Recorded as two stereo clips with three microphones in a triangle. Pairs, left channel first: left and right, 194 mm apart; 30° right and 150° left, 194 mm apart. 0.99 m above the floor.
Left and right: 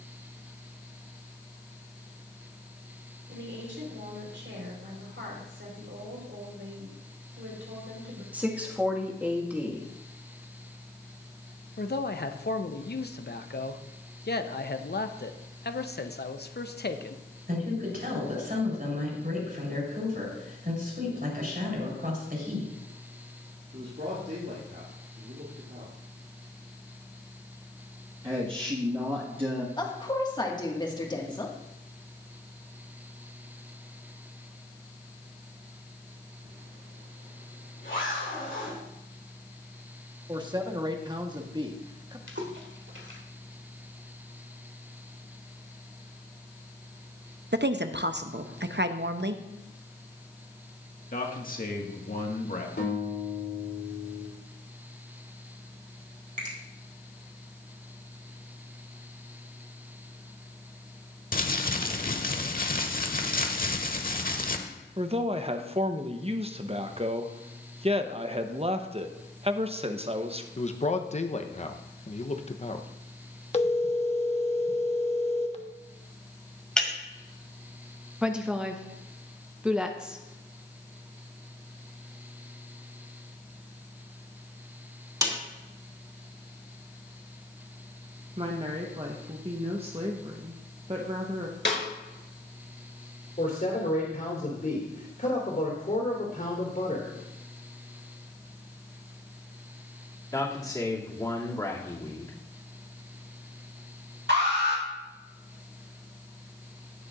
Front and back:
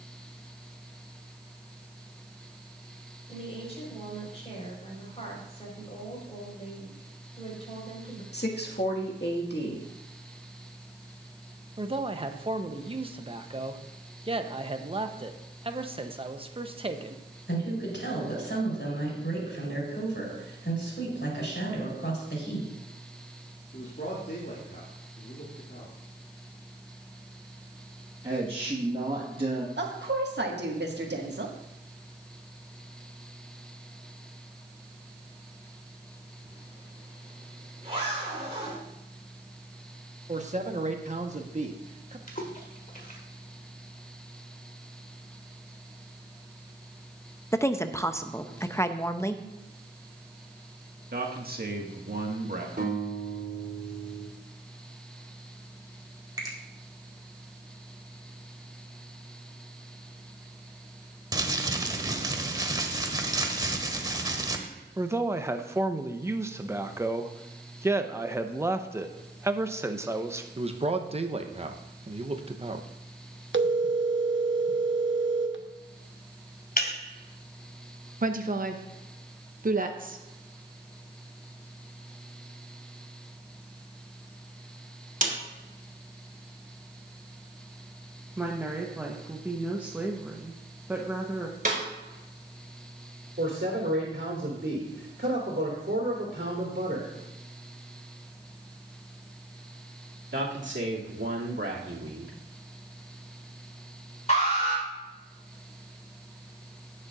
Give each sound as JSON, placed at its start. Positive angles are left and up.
{"t": 3.3, "sound": "a woman speaking", "azimuth_deg": -85, "distance_m": 4.5}
{"t": 8.3, "sound": "a woman speaking", "azimuth_deg": -10, "distance_m": 1.7}
{"t": 11.8, "sound": "a man speaking", "azimuth_deg": 95, "distance_m": 0.7}
{"t": 17.5, "sound": "a woman speaking", "azimuth_deg": -50, "distance_m": 4.5}
{"t": 23.7, "sound": "a man speaking", "azimuth_deg": -60, "distance_m": 2.5}
{"t": 28.2, "sound": "a man speaking", "azimuth_deg": -150, "distance_m": 1.6}
{"t": 29.8, "sound": "a woman speaking", "azimuth_deg": 155, "distance_m": 1.6}
{"t": 36.5, "sound": "a zipper", "azimuth_deg": 95, "distance_m": 3.0}
{"t": 40.3, "sound": "a man speaking", "azimuth_deg": -155, "distance_m": 1.2}
{"t": 42.3, "sound": "a splash", "azimuth_deg": -75, "distance_m": 1.8}
{"t": 47.5, "sound": "a woman speaking", "azimuth_deg": -105, "distance_m": 0.7}
{"t": 51.1, "sound": "a man speaking", "azimuth_deg": 125, "distance_m": 1.6}
{"t": 52.8, "sound": "a guitar", "azimuth_deg": 110, "distance_m": 3.5}
{"t": 56.4, "sound": "a finger snap", "azimuth_deg": -140, "distance_m": 2.0}
{"t": 61.3, "sound": "crumpling", "azimuth_deg": 90, "distance_m": 0.9}
{"t": 65.0, "sound": "a man speaking", "azimuth_deg": -135, "distance_m": 0.7}
{"t": 70.6, "sound": "a man speaking", "azimuth_deg": 115, "distance_m": 0.8}
{"t": 73.5, "sound": "a phone ringing", "azimuth_deg": 145, "distance_m": 1.0}
{"t": 76.8, "sound": "breaking glass", "azimuth_deg": 5, "distance_m": 1.8}
{"t": 78.2, "sound": "a woman speaking", "azimuth_deg": -175, "distance_m": 0.8}
{"t": 85.2, "sound": "a snare drum", "azimuth_deg": -160, "distance_m": 3.0}
{"t": 88.4, "sound": "a woman speaking", "azimuth_deg": -130, "distance_m": 1.0}
{"t": 91.7, "sound": "a snare drum", "azimuth_deg": 105, "distance_m": 4.5}
{"t": 93.4, "sound": "a man speaking", "azimuth_deg": 130, "distance_m": 3.0}
{"t": 100.3, "sound": "a man speaking", "azimuth_deg": 160, "distance_m": 2.5}
{"t": 104.3, "sound": "an alarm", "azimuth_deg": -85, "distance_m": 6.0}